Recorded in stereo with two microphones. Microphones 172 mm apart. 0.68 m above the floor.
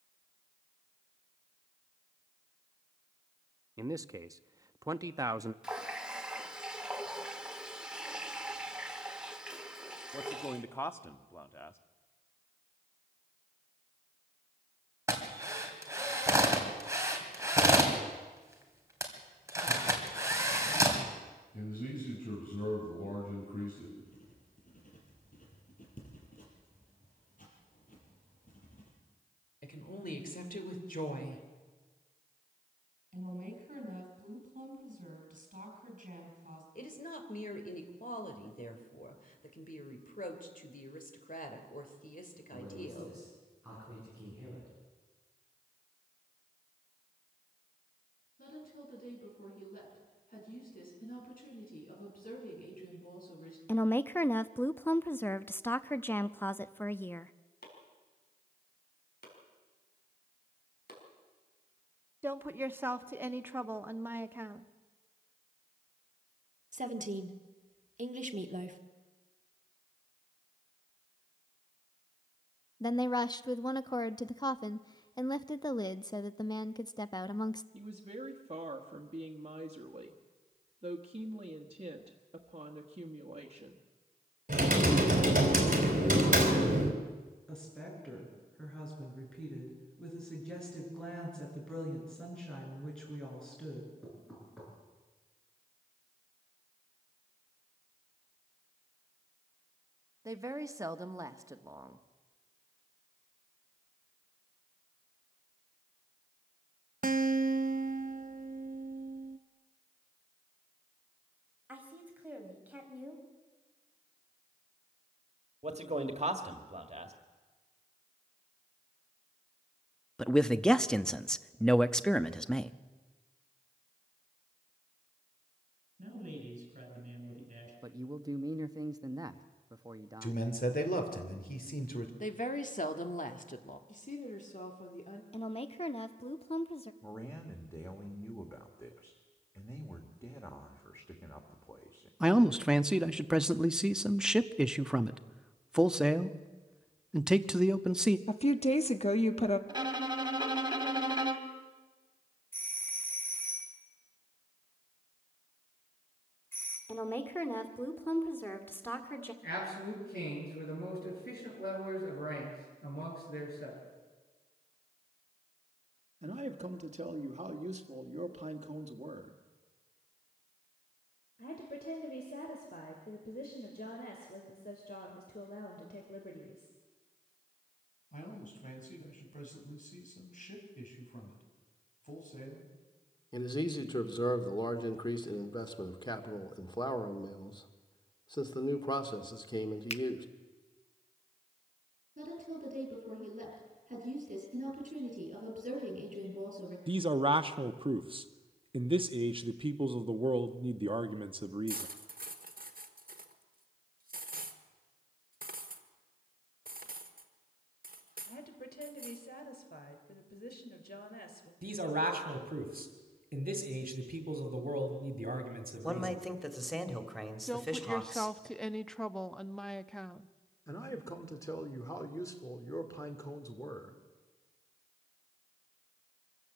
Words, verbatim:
In this case, twenty thousand. What's it going to cost him? Blount asked. It was easy to observe the large increase in I can only accept it with joy. And will make her enough blue plum preserve to stock her jam closet. It is not mere inequality, therefore, that can be a reproach to the aristocratic or theistic ideals. I'll create to King Herod. Not until the day before he left had Eustace an opportunity of observing Adrian Bolsover's. And I'll make her enough blue plum preserve to stock her jam closet for a year. Don't put yourself to any trouble on my account. seventeen. English meatloaf. Then they rushed with one accord to the coffin and lifted the lid so that the man could step out amongst. He was very far from being miserly, though keenly intent upon accumulation. A spectre, her husband repeated, with a suggestive glance at the brilliant sunshine in which we all stood. They very seldom lasted long. I see it clearly, can't you? What's it going to cost him? Blount asked. But with the guest incense, no experiment is made. No, ladies, cried the man with the ash. But you will do meaner things than that before you die. Two men said they loved him, and he seemed to... Re- they very seldom lasted long. She seated herself on the... Un- and I'll make her enough blue plum preserve. Moran and Daly knew about this, and they were dead on for sticking up the place. I almost fancied I should presently see some ship issue from it, full sail, and take to the open sea. A few days ago you put up... And I'll make her enough blue plum preserve to stock her... J- Absolute kings were the most efficient levelers of ranks amongst their subjects. And I have come to tell you how useful your pine cones were. I had to pretend to be satisfied, for the position of John S. wasn't such job as to allow him to take liberties. I almost fancied I should presently see some ship issue from it, full sail. It is easy to observe the large increase in investment of capital in flouring mills since the new processes came into use. Not until the day before he left had Eustace an opportunity of observing Adrian Bolsover. These are rational proofs. In this age, the peoples of the world need the arguments of reason. I had to pretend to be satisfied for the position of John S. These are rational proofs. In this age, the peoples of the world need the arguments of One reason. Might think that the sandhill cranes, Don't the fish hawks... Don't put yourself to any trouble on my account. And I have come to tell you how useful your pine cones were.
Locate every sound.
3.8 s a man speaking: 20° right (ahead or behind), 0.5 m
5.6 s a running tap: 5° right (ahead or behind), 1.1 m
10.1 s a man speaking: 15° left (ahead or behind), 0.9 m
15.1 s a drill: 20° right (ahead or behind), 2.5 m
21.5 s a man speaking: 60° left (ahead or behind), 4.5 m
24.0 s writing: 55° left (ahead or behind), 5 m
29.6 s a woman speaking: 60° left (ahead or behind), 3 m
33.1 s a woman speaking: 55° right (ahead or behind), 5.5 m
36.8 s a woman speaking: 60° left (ahead or behind), 3 m
42.5 s a man speaking: 10° right (ahead or behind), 8.5 m
48.4 s a woman speaking: 60° left (ahead or behind), 7.5 m
53.7 s a woman speaking: 15° left (ahead or behind), 0.5 m
57.6 s chopping: 75° left (ahead or behind), 4.5 m
62.2 s a woman speaking: 15° right (ahead or behind), 0.8 m
66.7 s a woman speaking: 50° right (ahead or behind), 1.4 m
72.8 s a woman speaking: 25° left (ahead or behind), 0.6 m
77.7 s a woman speaking: 40° right (ahead or behind), 1.3 m
84.5 s typing on a keyboard: 55° right (ahead or behind), 3.5 m
87.5 s a woman speaking: 5° left (ahead or behind), 8.5 m
94.0 s knocking: centre (ahead or behind), 7.5 m
100.2 s a woman speaking: 20° right (ahead or behind), 1.0 m
107.0 s a guitar: 60° right (ahead or behind), 0.7 m
111.7 s a woman speaking: 10° right (ahead or behind), 3.5 m
115.6 s a man speaking: 45° right (ahead or behind), 1.7 m
120.2 s a man speaking: 5° left (ahead or behind), 0.6 m
126.0 s a man speaking: 50° right (ahead or behind), 7 m
127.8 s a man speaking: 25° right (ahead or behind), 0.9 m
130.2 s a man speaking: 65° left (ahead or behind), 2.5 m
132.2 s a woman speaking: 55° left (ahead or behind), 1.5 m
133.9 s a woman speaking: 50° left (ahead or behind), 2.0 m
135.3 s a woman speaking: 40° left (ahead or behind), 1.1 m
137.0 s a man speaking: 15° left (ahead or behind), 1.6 m
142.2 s a man speaking: 5° right (ahead or behind), 0.7 m
148.3 s a woman speaking: 40° left (ahead or behind), 1.0 m
149.7 s a violin: 25° right (ahead or behind), 1.5 m
152.5 s a doorbell: 15° left (ahead or behind), 2.5 m
156.9 s a woman speaking: 15° left (ahead or behind), 1.9 m
159.4 s a man speaking: 70° left (ahead or behind), 9 m
166.2 s a man speaking: 45° right (ahead or behind), 1.5 m
171.4 s a woman speaking: 70° left (ahead or behind), 2.5 m
178.1 s a man speaking: 55° left (ahead or behind), 4.5 m
183.3 s a man speaking: 30° left (ahead or behind), 1.5 m
189.9 s a finger snap: 40° left (ahead or behind), 0.6 m
192.2 s a woman speaking: 50° right (ahead or behind), 8 m
196.9 s a man speaking: 35° right (ahead or behind), 0.7 m
201.7 s cutlery clinking: 60° right (ahead or behind), 1.3 m
208.3 s a woman speaking: 75° left (ahead or behind), 3 m
211.6 s a man speaking: 65° right (ahead or behind), 2 m
215.8 s a man speaking: centre (ahead or behind), 1.9 m
217.5 s a woman speaking: 5° left (ahead or behind), 0.6 m
220.7 s a man speaking: 20° left (ahead or behind), 2 m